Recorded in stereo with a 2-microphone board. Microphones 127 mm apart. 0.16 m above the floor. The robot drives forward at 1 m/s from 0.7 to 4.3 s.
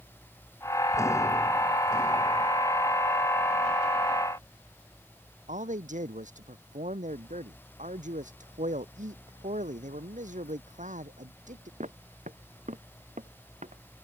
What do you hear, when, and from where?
5.5 s a man speaking: 80° right
11.8 s footsteps: 75° right (ahead or behind); by 13.8 s 70° right (ahead or behind)